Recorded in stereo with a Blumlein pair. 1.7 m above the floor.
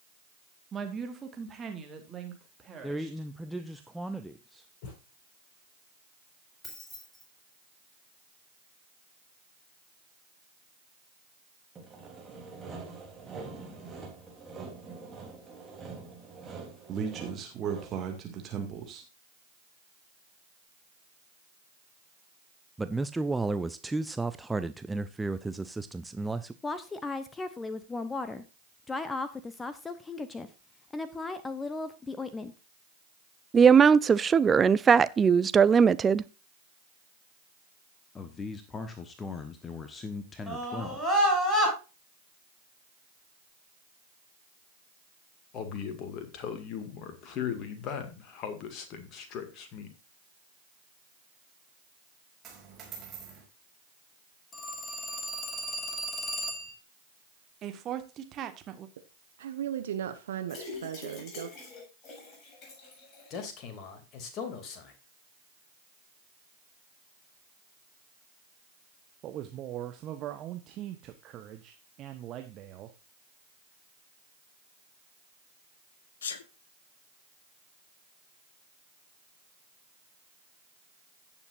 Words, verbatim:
My beautiful companion at length perished. They're eaten in prodigious quantities. Leeches were applied to the temples. But Mister Waller was too soft-hearted to interfere with his assistants unless... Wash the eyes carefully with warm water. Dry off with a soft silk handkerchief, and apply a little of the ointment. The amounts of sugar and fat used are limited. Of these partial storms, there were soon ten or twelve. I'll be able to tell you more clearly then how this thing strikes me. A fourth detachment will... I really do not find much pleasure in ghosts. Dusk came on, and still no sign. What was more, some of our own team took courage and leg bail.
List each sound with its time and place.
0.7 s a woman speaking: 20° right, 1.4 m; by 3.3 s 15° right, 3.5 m
2.8 s a man speaking: straight ahead, 0.8 m
4.8 s a thud: 45° left, 7.5 m
6.6 s keys jangling: straight ahead, 7 m
11.8 s sawing: 15° right, 3.5 m
16.9 s a man speaking: 30° right, 2 m
22.8 s a man speaking: 5° right, 0.6 m
26.6 s a woman speaking: 15° left, 0.8 m
33.5 s a woman speaking: 15° right, 0.6 m
38.1 s a man speaking: 20° left, 1.2 m
40.5 s a scream: 5° left, 8.5 m
45.5 s a man speaking: 35° left, 2 m
52.4 s a dropped coin: 25° right, 4.5 m
54.5 s a phone ringing: 15° left, 2 m
57.6 s a woman speaking: 30° right, 1.7 m
59.0 s a woman speaking: 60° right, 1.2 m
60.5 s a splash: 30° left, 7.5 m
63.3 s a man speaking: 35° left, 2.5 m
69.2 s a man speaking: 30° right, 1.1 m
76.2 s a sneeze: 60° left, 1.4 m